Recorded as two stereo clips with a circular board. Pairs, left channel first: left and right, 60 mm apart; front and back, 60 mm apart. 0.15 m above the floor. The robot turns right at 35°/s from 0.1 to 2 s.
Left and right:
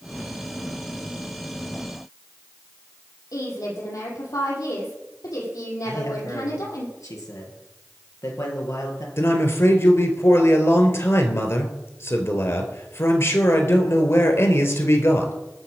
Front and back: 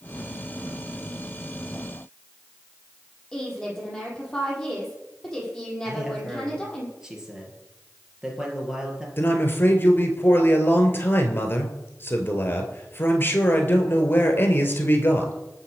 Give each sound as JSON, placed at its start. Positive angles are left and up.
{"t": 3.3, "sound": "a woman speaking", "azimuth_deg": 80, "distance_m": 5.5}
{"t": 5.8, "sound": "a man speaking", "azimuth_deg": 100, "distance_m": 3.5}
{"t": 9.2, "sound": "a man speaking", "azimuth_deg": 50, "distance_m": 2.5}